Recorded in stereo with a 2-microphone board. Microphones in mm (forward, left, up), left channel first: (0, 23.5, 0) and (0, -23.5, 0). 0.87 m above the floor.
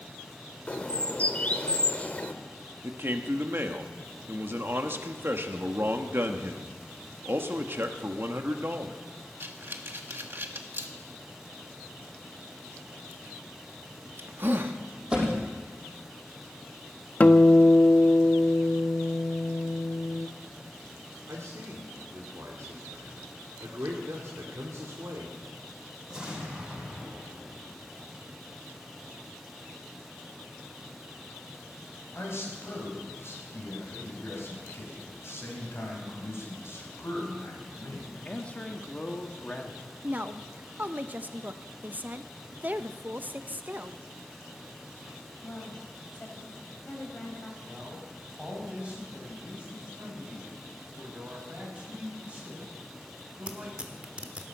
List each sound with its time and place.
0.7 s a bird: 30° left (ahead or behind), 1.0 m
2.8 s a man speaking: 45° right (ahead or behind), 1.3 m
9.4 s breathing: 45° right (ahead or behind), 1.2 m
15.1 s a thud: 15° right (ahead or behind), 7 m
17.2 s a guitar: 30° left (ahead or behind), 0.7 m
21.3 s a man speaking: 80° right, 2.5 m
26.1 s an explosion: 10° right (ahead or behind), 7 m
32.1 s a man speaking: 60° left (ahead or behind), 4.5 m
38.1 s a man speaking: 30° left (ahead or behind), 1.6 m
40.0 s a woman speaking: 35° right (ahead or behind), 0.7 m
45.4 s a woman speaking: 35° left (ahead or behind), 4 m
47.6 s a man speaking: 25° right (ahead or behind), 6 m
53.5 s tearing paper: 25° right (ahead or behind), 1.2 m